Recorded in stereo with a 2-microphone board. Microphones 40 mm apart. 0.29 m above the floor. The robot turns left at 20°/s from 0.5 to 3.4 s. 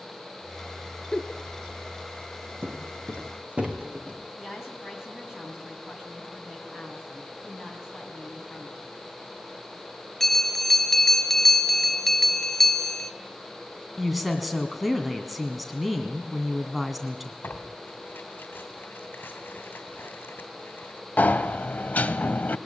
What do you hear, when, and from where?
1.1 s a giggle: 25° left (ahead or behind), 1.5 m; by 1.4 s 15° left (ahead or behind), 1.5 m
2.6 s footsteps: 65° right (ahead or behind), 4 m; by 4.2 s 20° right (ahead or behind), 4.5 m
4.4 s a woman speaking: 10° right (ahead or behind), 3 m
10.2 s a bell: 5° left (ahead or behind), 1.1 m
14.0 s a woman speaking: 5° right (ahead or behind), 2 m
17.4 s tearing paper: 55° left (ahead or behind), 2.5 m
21.2 s a sliding door: 45° left (ahead or behind), 0.7 m